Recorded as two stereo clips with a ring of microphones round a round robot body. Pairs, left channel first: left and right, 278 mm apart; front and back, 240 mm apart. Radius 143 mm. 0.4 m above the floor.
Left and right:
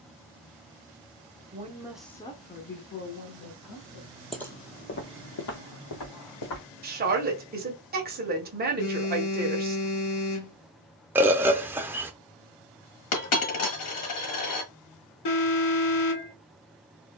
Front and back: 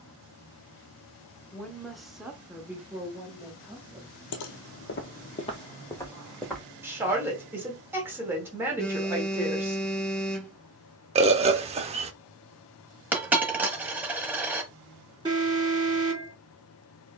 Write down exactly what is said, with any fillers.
One must suffer before one may conquer. Charlotte is an excellent manager, I dares.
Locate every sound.
1.5 s a woman speaking: 80° right, 0.8 m; by 4.1 s 100° left, 1.7 m
4.3 s footsteps: straight ahead, 0.9 m; by 6.7 s 90° left, 1.9 m
6.8 s a woman speaking: 105° right, 1.3 m
8.8 s a phone buzzing: 85° left, 1.2 m
11.2 s a bird: 165° right, 0.6 m
13.1 s a dropped coin: 95° left, 1.4 m
15.2 s an alarm: 110° left, 2.5 m